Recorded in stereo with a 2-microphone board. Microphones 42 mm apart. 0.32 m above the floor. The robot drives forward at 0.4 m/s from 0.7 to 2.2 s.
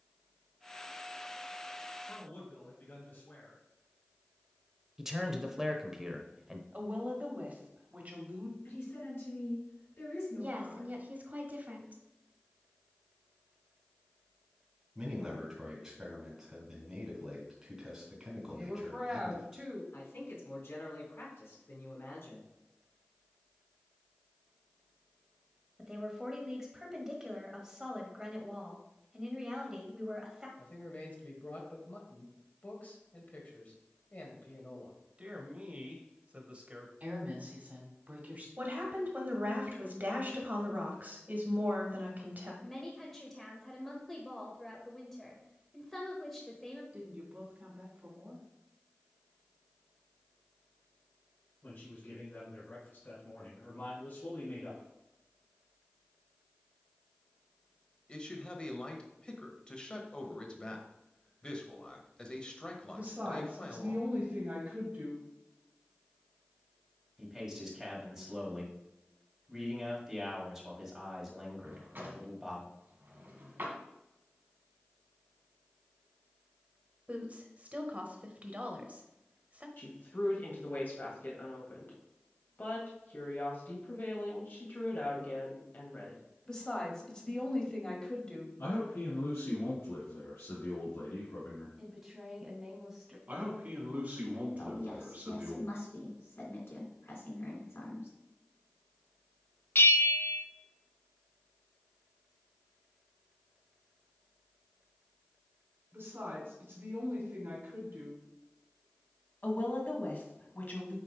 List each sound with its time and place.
2.1 s a man speaking: 40° left (ahead or behind), 2 m
5.0 s a man speaking: 10° right (ahead or behind), 0.9 m
6.7 s a woman speaking: 40° right (ahead or behind), 1.5 m
8.7 s a woman speaking: 65° left (ahead or behind), 4 m
10.3 s a woman speaking: 45° right (ahead or behind), 1.3 m
14.9 s a man speaking: 15° right (ahead or behind), 2.5 m
18.5 s a woman speaking: 15° right (ahead or behind), 1.7 m
19.9 s a man speaking: 65° left (ahead or behind), 2.5 m
25.8 s a woman speaking: 15° right (ahead or behind), 1.7 m
30.6 s a man speaking: 40° left (ahead or behind), 1.7 m
35.2 s a man speaking: 30° right (ahead or behind), 1.5 m
37.0 s a woman speaking: 40° right (ahead or behind), 1.7 m
38.6 s a woman speaking: 45° right (ahead or behind), 1.8 m
42.6 s a woman speaking: 5° left (ahead or behind), 1.3 m
46.9 s a woman speaking: 30° right (ahead or behind), 2.5 m
51.6 s a man speaking: 40° left (ahead or behind), 3 m
58.1 s a man speaking: 25° left (ahead or behind), 1.1 m
62.9 s a woman speaking: 30° right (ahead or behind), 2.5 m
67.2 s a man speaking: 10° right (ahead or behind), 1.8 m
71.7 s a drawer: 50° right (ahead or behind), 1.7 m
77.1 s a woman speaking: 35° right (ahead or behind), 1.0 m
79.8 s a woman speaking: 50° left (ahead or behind), 1.7 m
86.5 s a woman speaking: 15° left (ahead or behind), 1.8 m
88.6 s a man speaking: 70° left (ahead or behind), 3.5 m
91.8 s a woman speaking: 5° right (ahead or behind), 2 m
93.3 s a man speaking: 35° right (ahead or behind), 3 m
94.6 s a woman speaking: 65° left (ahead or behind), 3 m
99.8 s a bell: 85° left, 0.5 m
105.9 s a woman speaking: 60° right (ahead or behind), 2.5 m
109.4 s a woman speaking: 45° left (ahead or behind), 1.9 m